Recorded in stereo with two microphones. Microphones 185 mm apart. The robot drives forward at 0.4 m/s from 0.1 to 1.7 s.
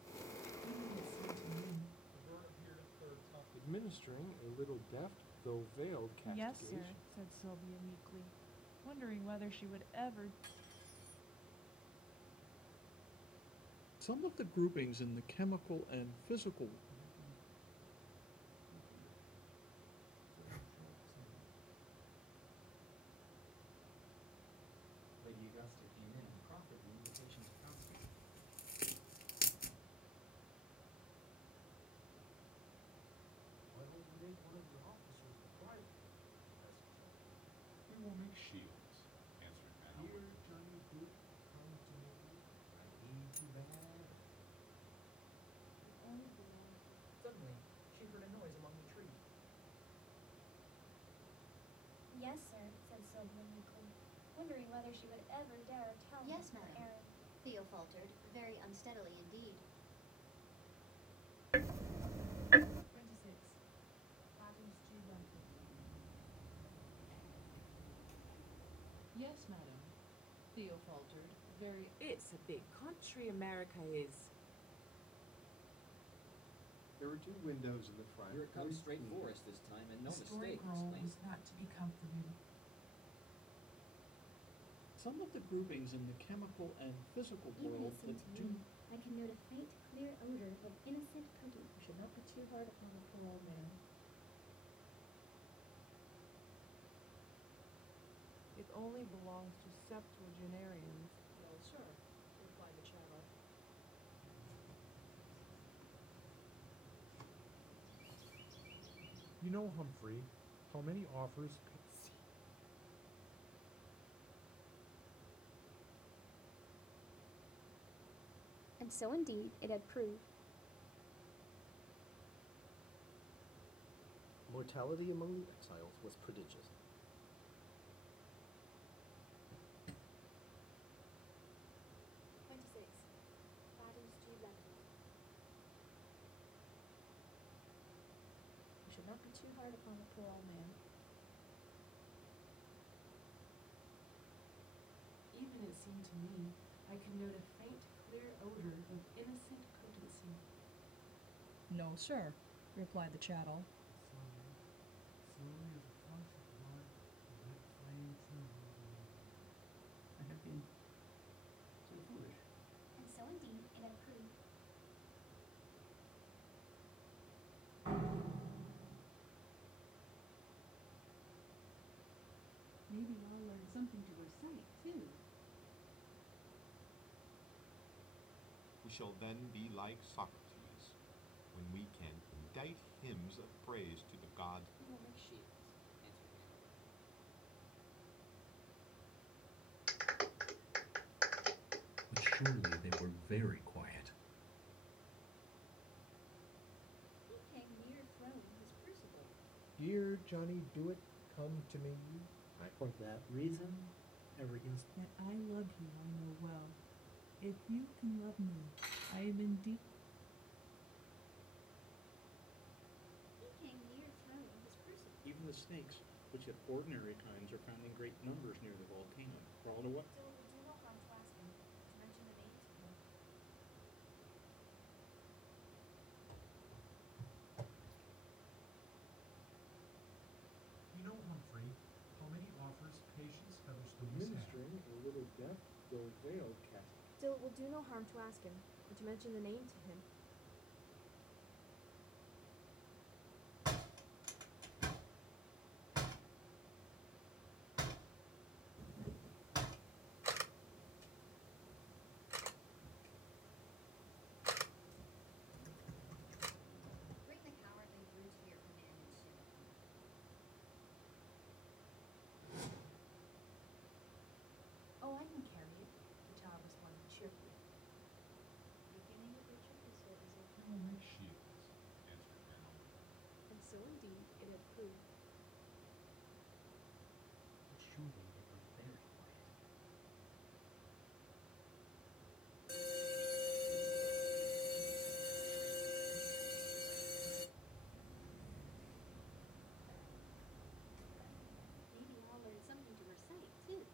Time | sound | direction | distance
0.6 | a woman speaking | 30° right (ahead or behind) | 5.5 m
2.1 | a man speaking | 45° right (ahead or behind) | 4.5 m
3.5 | a man speaking | 30° left (ahead or behind) | 0.7 m
6.2 | a woman speaking | 5° left (ahead or behind) | 0.6 m
10.4 | cutlery clinking | 20° right (ahead or behind) | 4 m
14.0 | a man speaking | 55° left (ahead or behind) | 0.5 m
16.9 | a man speaking | 45° right (ahead or behind) | 5 m
20.4 | a whoosh | 35° right (ahead or behind) | 4 m
25.2 | a man speaking | 35° right (ahead or behind) | 5.5 m
27.1 | tearing paper | 50° left (ahead or behind) | 1.1 m
33.7 | a man speaking | 25° right (ahead or behind) | 3.5 m
37.9 | a man speaking | 35° right (ahead or behind) | 6 m
39.9 | a man speaking | 30° right (ahead or behind) | 2.5 m
43.3 | keys jangling | 55° left (ahead or behind) | 1.5 m
45.8 | a woman speaking | 40° left (ahead or behind) | 1.4 m
47.2 | a man speaking | 15° right (ahead or behind) | 3.5 m
52.1 | a woman speaking | 15° right (ahead or behind) | 4 m
56.2 | a woman speaking | 20° right (ahead or behind) | 2.5 m
61.5 | ticking | 15° right (ahead or behind) | 0.5 m
62.9 | a woman speaking | 25° right (ahead or behind) | 5 m
65.0 | footsteps | 45° right (ahead or behind) | 2.5 m
69.1 | a woman speaking | 30° right (ahead or behind) | 1.1 m
72.0 | a woman speaking | 10° left (ahead or behind) | 1.0 m
77.0 | a man speaking | 30° left (ahead or behind) | 1.6 m
78.3 | a man speaking | 80° left | 1.2 m
80.1 | a woman speaking | 25° right (ahead or behind) | 6.5 m
85.0 | a man speaking | 50° left (ahead or behind) | 1.3 m
87.6 | a woman speaking | 70° left (ahead or behind) | 1.5 m
91.8 | a woman speaking | 50° left (ahead or behind) | 1.2 m
98.6 | a woman speaking | 5° left (ahead or behind) | 0.8 m
101.3 | a woman speaking | 35° right (ahead or behind) | 4 m
104.2 | a bird | 15° right (ahead or behind) | 3.5 m
109.4 | a man speaking | 15° right (ahead or behind) | 0.5 m
111.9 | whispering | 60° left (ahead or behind) | 0.5 m
118.8 | a woman speaking | 15° left (ahead or behind) | 0.5 m
124.5 | a man speaking | 30° left (ahead or behind) | 0.7 m
129.5 | a drawer | 40° right (ahead or behind) | 1.1 m
132.5 | a woman speaking | 20° left (ahead or behind) | 1.9 m
138.9 | a woman speaking | 25° left (ahead or behind) | 1.3 m
145.3 | a woman speaking | 30° right (ahead or behind) | 3 m
151.7 | a woman speaking | 55° right (ahead or behind) | 0.6 m
153.9 | a man speaking | 25° right (ahead or behind) | 6.5 m
160.2 | a man speaking | 40° right (ahead or behind) | 5 m
163.0 | a woman speaking | 5° left (ahead or behind) | 2.5 m
167.8 | a door slam | 30° right (ahead or behind) | 3 m
172.9 | a woman speaking | 45° right (ahead or behind) | 1.3 m
178.8 | a man speaking | 30° left (ahead or behind) | 0.9 m
184.8 | a man speaking | 30° left (ahead or behind) | 1.8 m
189.9 | a clap | 5° right (ahead or behind) | 3 m
192.1 | a man speaking | 60° left (ahead or behind) | 1.4 m
197.3 | a woman speaking | 70° left (ahead or behind) | 1.6 m
199.8 | a man speaking | 35° left (ahead or behind) | 0.7 m
202.8 | a man speaking | 10° left (ahead or behind) | 1.2 m
205.0 | a woman speaking | 35° right (ahead or behind) | 1.2 m
208.8 | cutlery clinking | 30° right (ahead or behind) | 3.5 m
213.4 | a woman speaking | 35° right (ahead or behind) | 2.5 m
215.2 | a man speaking | 50° left (ahead or behind) | 1.2 m
220.1 | a woman speaking | 45° right (ahead or behind) | 6 m
226.3 | running footsteps | 45° left (ahead or behind) | 1.4 m
227.7 | whispering | centre (ahead or behind) | 0.7 m
230.9 | a man speaking | 25° right (ahead or behind) | 6.5 m
234.0 | a man speaking | 65° left (ahead or behind) | 1.3 m
237.2 | a woman speaking | 15° right (ahead or behind) | 0.5 m
243.7 | a door slam | 20° right (ahead or behind) | 1.9 m
248.8 | a camera shutter | 15° right (ahead or behind) | 1.0 m
255.5 | typing on a keyboard | 45° right (ahead or behind) | 5 m
257.3 | a woman speaking | 35° right (ahead or behind) | 4.5 m
262.4 | a whoosh | 45° right (ahead or behind) | 4 m
265.0 | a woman speaking | 20° right (ahead or behind) | 2.5 m
268.9 | a woman speaking | 40° right (ahead or behind) | 4 m
270.6 | a man speaking | 30° right (ahead or behind) | 6 m
273.5 | a woman speaking | 60° left (ahead or behind) | 0.9 m
277.7 | a man speaking | 20° right (ahead or behind) | 4.5 m
282.7 | an alarm | 55° left (ahead or behind) | 2 m
287.6 | footsteps | 35° left (ahead or behind) | 1.3 m
291.9 | a woman speaking | 35° left (ahead or behind) | 1.9 m